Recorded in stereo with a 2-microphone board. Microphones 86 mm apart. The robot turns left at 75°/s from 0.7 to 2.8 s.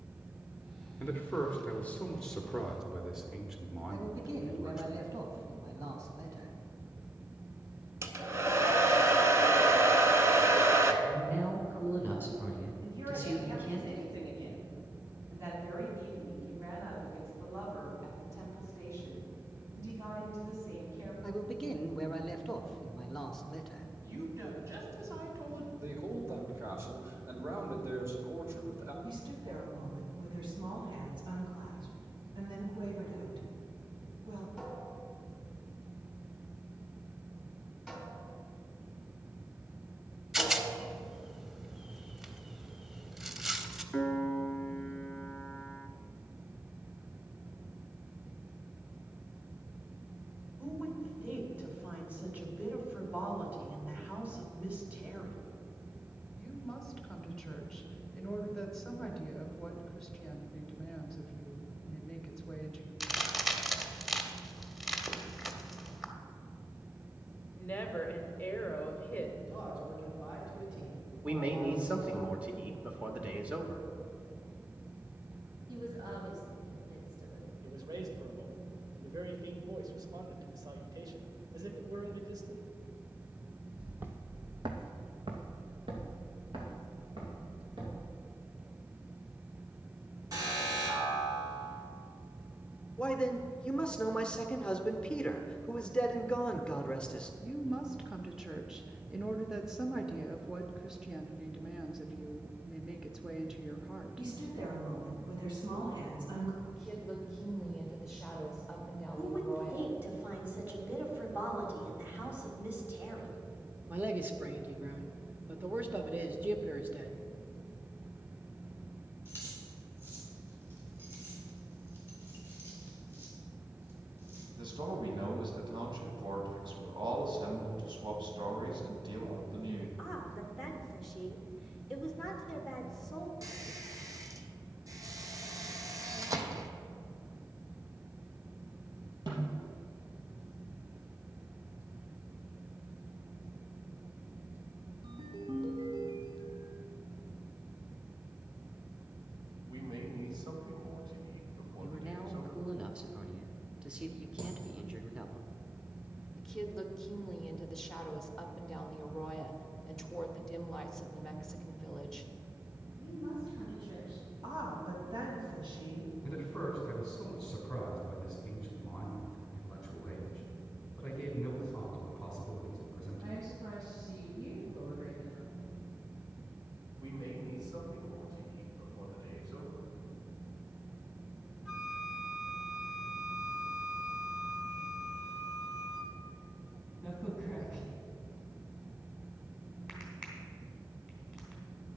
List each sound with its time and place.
1.0 s a man speaking: 20° left (ahead or behind), 1.3 m; by 4.9 s 5° right (ahead or behind), 1.3 m
3.9 s a man speaking: 40° right (ahead or behind), 2 m
8.0 s a hair dryer: 35° right (ahead or behind), 0.9 m
11.0 s a man speaking: 25° right (ahead or behind), 3 m
12.8 s a man speaking: 60° right (ahead or behind), 3 m
15.3 s a woman speaking: 35° right (ahead or behind), 3 m
21.2 s a man speaking: 5° left (ahead or behind), 0.9 m
24.0 s a woman speaking: 35° right (ahead or behind), 2.5 m
25.8 s a man speaking: 30° right (ahead or behind), 1.6 m
29.0 s a woman speaking: 65° right (ahead or behind), 3.5 m
34.6 s a cupboard door: 5° right (ahead or behind), 3 m
40.3 s a rattle: 5° right (ahead or behind), 0.7 m
43.9 s a piano: 10° left (ahead or behind), 0.9 m
50.6 s a woman speaking: 20° right (ahead or behind), 2.5 m
56.4 s a woman speaking: 5° left (ahead or behind), 1.5 m
63.0 s a crack: centre (ahead or behind), 0.9 m
67.5 s a woman speaking: 20° left (ahead or behind), 1.1 m
69.4 s a man speaking: 15° right (ahead or behind), 4.5 m
71.2 s a man speaking: 15° right (ahead or behind), 1.2 m
75.7 s a woman speaking: 50° right (ahead or behind), 3 m
77.6 s a man speaking: 50° right (ahead or behind), 1.4 m
83.8 s footsteps: 10° right (ahead or behind), 1.0 m; by 88.1 s 70° right (ahead or behind), 5 m
90.3 s an alarm: 40° right (ahead or behind), 3 m
93.0 s a man speaking: 10° left (ahead or behind), 0.8 m
97.4 s a woman speaking: 5° right (ahead or behind), 0.8 m
104.2 s a woman speaking: 65° right (ahead or behind), 4.5 m
106.7 s a woman speaking: 5° right (ahead or behind), 1.4 m
109.2 s a woman speaking: 25° right (ahead or behind), 1.8 m
113.9 s a man speaking: 25° right (ahead or behind), 1.0 m
119.2 s keys jangling: 30° right (ahead or behind), 3.5 m
124.6 s a man speaking: 65° right (ahead or behind), 2.5 m
130.0 s a woman speaking: centre (ahead or behind), 1.3 m
133.4 s a squeak: 40° right (ahead or behind), 1.0 m
139.3 s a snare drum: 55° right (ahead or behind), 3 m
145.0 s a ringtone: 70° right (ahead or behind), 1.3 m
149.7 s a man speaking: 60° right (ahead or behind), 1.8 m
151.8 s a man speaking: 15° right (ahead or behind), 0.9 m
154.4 s a dropped coin: 70° right (ahead or behind), 2.5 m
156.4 s a woman speaking: 5° left (ahead or behind), 1.1 m
163.0 s a woman speaking: 70° right (ahead or behind), 4 m
164.4 s a woman speaking: 60° right (ahead or behind), 3 m
166.2 s a man speaking: 5° left (ahead or behind), 2.5 m
173.2 s a woman speaking: 45° right (ahead or behind), 2.5 m
177.0 s a man speaking: 55° right (ahead or behind), 4.5 m
181.7 s a flute: 10° right (ahead or behind), 1.3 m
187.0 s a crack: 10° right (ahead or behind), 3 m